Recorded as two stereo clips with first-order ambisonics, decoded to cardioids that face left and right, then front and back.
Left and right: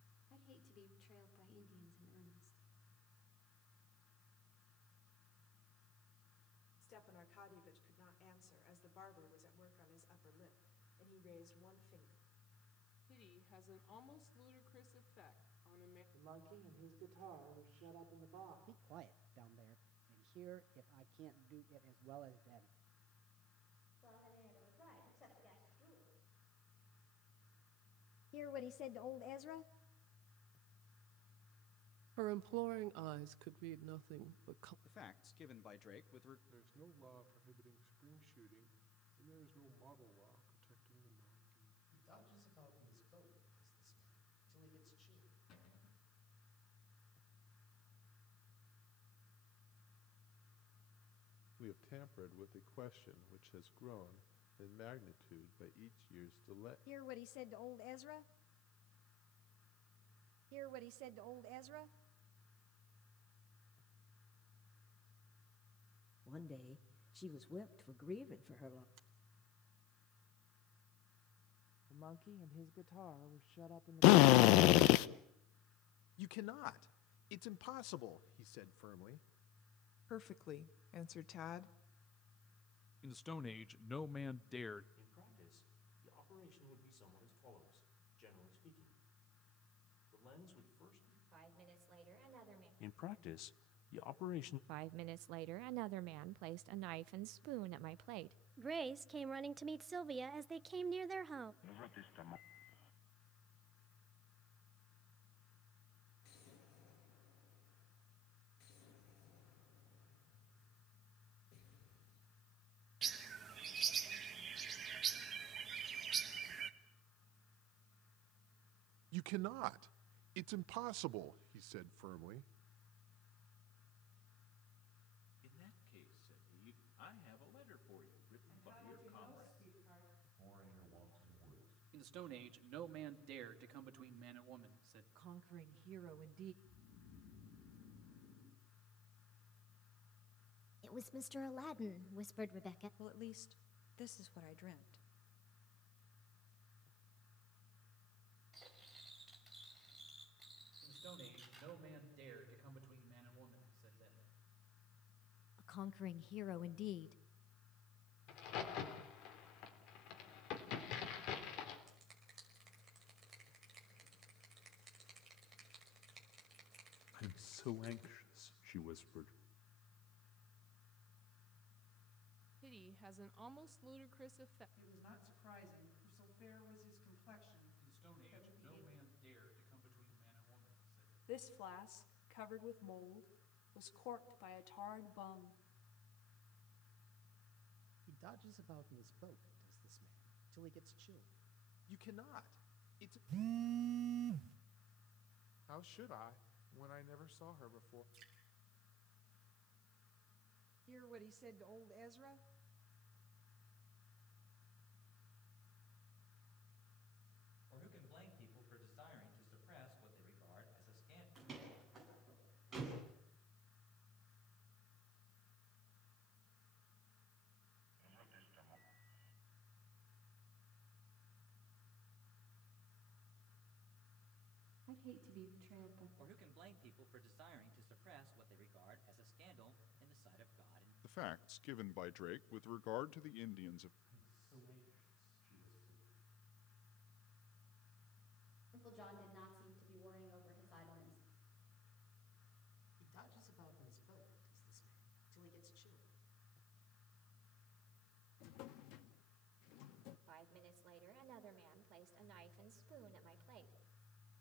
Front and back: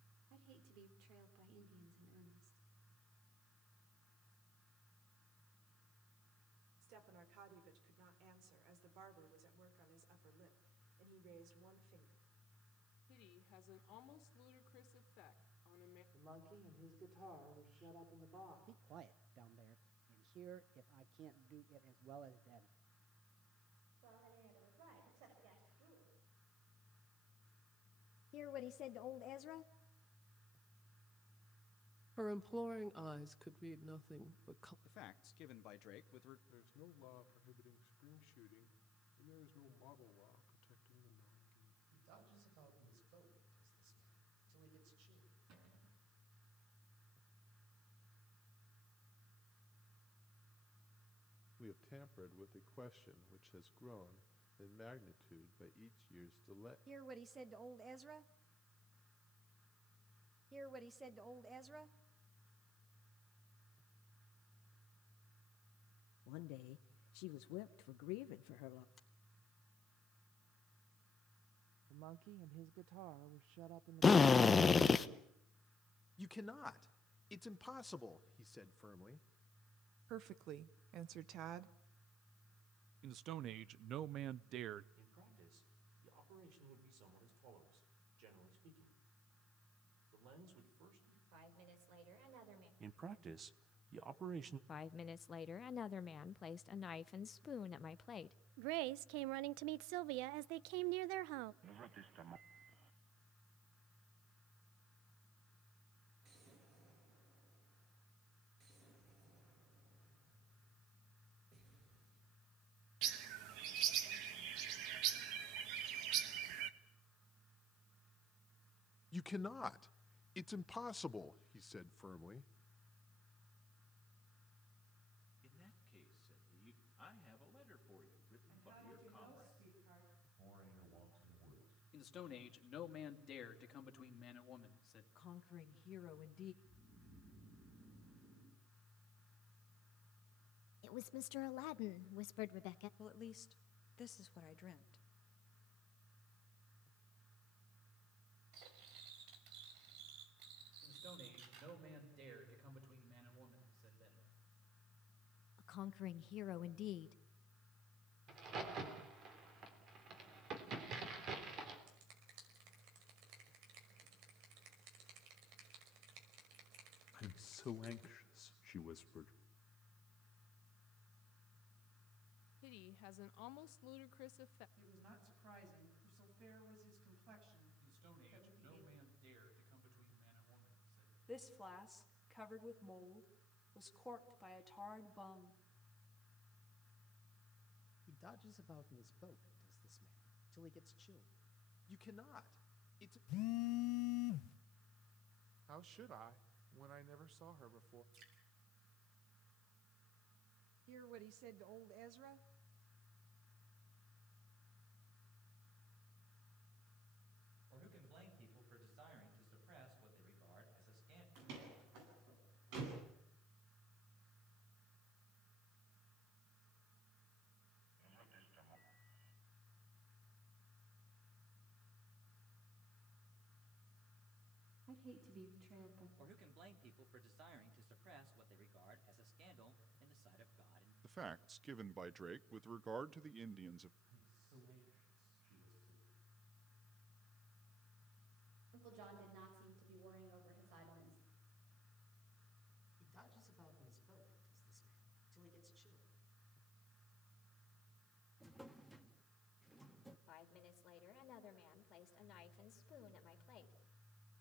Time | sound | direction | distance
0.3 | a woman speaking | 150° left | 4 m
6.8 | a woman speaking | 145° left | 4 m
13.1 | a woman speaking | 35° left | 2.5 m
16.1 | a woman speaking | 110° right | 4 m
18.7 | a man speaking | 130° right | 0.7 m
24.0 | a woman speaking | 165° left | 6 m
28.3 | a woman speaking | 45° left | 1.1 m
32.2 | a woman speaking | 90° right | 0.9 m
34.9 | a man speaking | 30° left | 0.9 m
36.5 | a man speaking | 25° right | 2.5 m
41.9 | a man speaking | 165° left | 8 m
45.5 | a cupboard door | 145° left | 6.5 m
51.6 | a man speaking | 85° left | 0.7 m
56.9 | a woman speaking | 105° left | 1.1 m
60.5 | a woman speaking | 100° right | 1.1 m
66.3 | a woman speaking | 10° left | 0.9 m
69.0 | a finger snap | 75° right | 2 m
71.9 | a woman speaking | 150° left | 0.5 m
74.0 | a drill | 75° left | 0.9 m
76.2 | a man speaking | 85° left | 0.9 m
80.1 | a woman speaking | 140° left | 0.8 m
83.0 | a man speaking | 165° left | 0.5 m
85.0 | a man speaking | 150° left | 5.5 m
91.3 | a woman speaking | 160° right | 6 m
92.8 | a man speaking | 115° left | 1.1 m
94.7 | a woman speaking | 70° right | 0.5 m
98.6 | a woman speaking | 160° right | 0.6 m
101.6 | a man speaking | 125° left | 0.8 m
106.2 | an explosion | 125° left | 5.5 m
113.0 | a bird | 150° right | 1.5 m
119.1 | a man speaking | 80° right | 0.6 m
125.4 | a man speaking | 90° left | 3 m
128.5 | a woman speaking | 175° right | 9 m
130.4 | a man speaking | 130° right | 7 m
131.9 | a man speaking | 60° right | 2.5 m
135.2 | a woman speaking | 55° right | 1.7 m
136.6 | snoring | 110° left | 5 m
140.8 | a woman speaking | 10° left | 1.0 m
143.0 | a woman speaking | 60° left | 1.3 m
148.5 | cutlery clinking | 175° right | 3.5 m
150.8 | a man speaking | 130° right | 5.5 m
155.6 | a woman speaking | 45° left | 1.0 m
158.3 | a crack | 125° left | 3.5 m
161.9 | a finger snap | 165° right | 5.5 m
167.1 | a man speaking | 60° left | 1.1 m
172.6 | a woman speaking | 15° right | 0.8 m
174.8 | a woman speaking | 140° left | 8 m
177.8 | a man speaking | 175° right | 7 m
181.3 | a woman speaking | 90° left | 2.5 m
188.1 | a man speaking | 75° right | 1.1 m
191.9 | a man speaking | 70° left | 1.5 m
193.3 | a phone buzzing | 35° right | 0.8 m
195.7 | a man speaking | 125° left | 1.2 m
198.1 | dripping | 140° right | 6 m
200.9 | a woman speaking | 160° right | 1.5 m
207.7 | a man speaking | 140° left | 9.5 m
211.3 | a door slam | 160° right | 9.5 m
218.0 | a man speaking | 135° right | 8 m
224.9 | a woman speaking | 115° right | 4 m
226.2 | a man speaking | 130° right | 3 m
231.0 | a man speaking | 110° left | 0.6 m
234.0 | a man speaking | 155° left | 8 m
238.7 | a woman speaking | 165° left | 5.5 m
243.0 | a man speaking | 95° left | 5.5 m
248.4 | a drawer | 95° left | 1.1 m
250.3 | a woman speaking | 50° right | 3 m